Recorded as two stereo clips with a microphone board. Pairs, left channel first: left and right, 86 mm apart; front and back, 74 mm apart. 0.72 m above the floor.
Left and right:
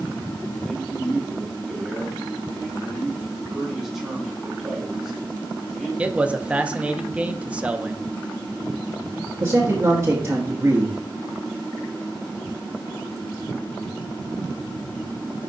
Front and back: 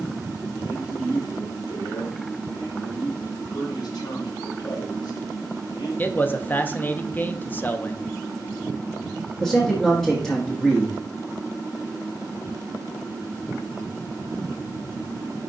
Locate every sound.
0.7 s a man speaking: 5° right, 3 m
6.0 s a man speaking: 30° right, 0.7 m
9.4 s a man speaking: 80° right, 1.2 m